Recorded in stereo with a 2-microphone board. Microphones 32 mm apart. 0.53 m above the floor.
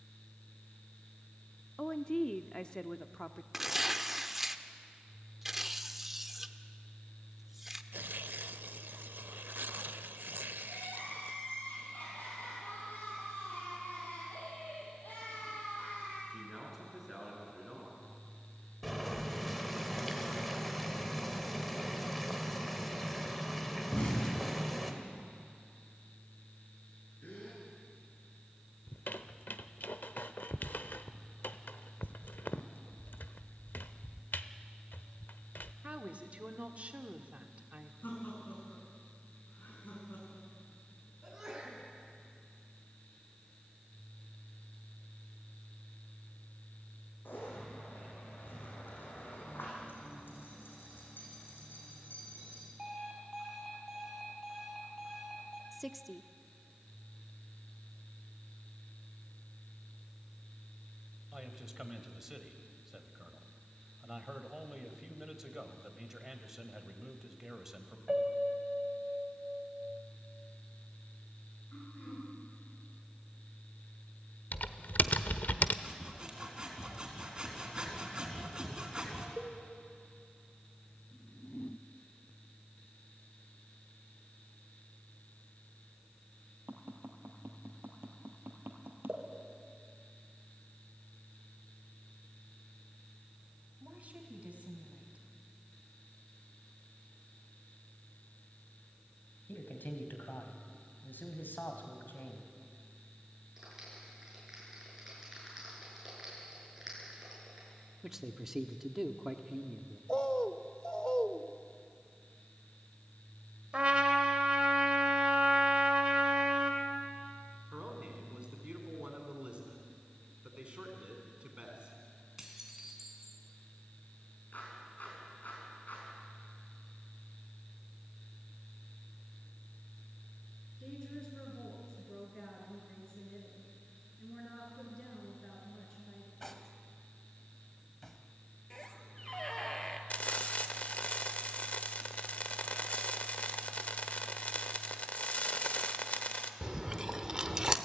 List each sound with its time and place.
1.8 s a woman speaking: 25° left (ahead or behind), 0.7 m
3.5 s tearing paper: 10° right (ahead or behind), 0.9 m
7.9 s tearing paper: 80° right, 0.6 m
10.7 s crying: 55° left (ahead or behind), 8 m
16.3 s a man speaking: 5° right (ahead or behind), 6.5 m
18.8 s boiling: centre (ahead or behind), 2.5 m
23.9 s an explosion: 40° left (ahead or behind), 4.5 m
27.2 s a gasp: 50° left (ahead or behind), 7 m
28.9 s a squeak: 70° left (ahead or behind), 0.8 m
35.8 s a woman speaking: 45° right (ahead or behind), 1.4 m
38.0 s laughter: 65° left (ahead or behind), 7.5 m
41.2 s a sneeze: 10° right (ahead or behind), 5.5 m
47.2 s a zipper: 85° left, 8 m
52.8 s an alarm clock: 15° right (ahead or behind), 5.5 m
55.7 s a woman speaking: 5° right (ahead or behind), 0.6 m
61.3 s a man speaking: 15° right (ahead or behind), 2.5 m
68.1 s a piano: 15° right (ahead or behind), 2.5 m
71.7 s throat clearing: 70° left (ahead or behind), 9 m
74.5 s typing on a keyboard: 60° left (ahead or behind), 0.9 m
75.8 s sawing: 20° right (ahead or behind), 4 m
79.4 s a cowbell: 40° right (ahead or behind), 4 m
81.1 s a whoosh: 35° left (ahead or behind), 0.7 m
86.7 s tapping: 80° right, 2.5 m
89.1 s a pop: 55° right (ahead or behind), 5 m
93.8 s a woman speaking: 45° right (ahead or behind), 3 m
99.5 s a man speaking: 75° left (ahead or behind), 3 m
103.6 s a clap: 15° right (ahead or behind), 8 m
108.0 s a man speaking: 15° right (ahead or behind), 1.3 m
110.1 s a bird: 25° left (ahead or behind), 1.3 m
113.7 s a trumpet: 35° right (ahead or behind), 2.5 m
117.7 s a man speaking: 35° right (ahead or behind), 4 m
122.4 s dishes clattering: 10° right (ahead or behind), 3.5 m
124.5 s a clap: 55° left (ahead or behind), 5.5 m
130.8 s a woman speaking: 25° left (ahead or behind), 7 m
136.4 s cutlery clinking: 10° left (ahead or behind), 1.5 m
138.7 s a squeak: 20° left (ahead or behind), 2 m
140.1 s frying: 50° left (ahead or behind), 1.2 m
146.6 s chewing: 25° right (ahead or behind), 1.0 m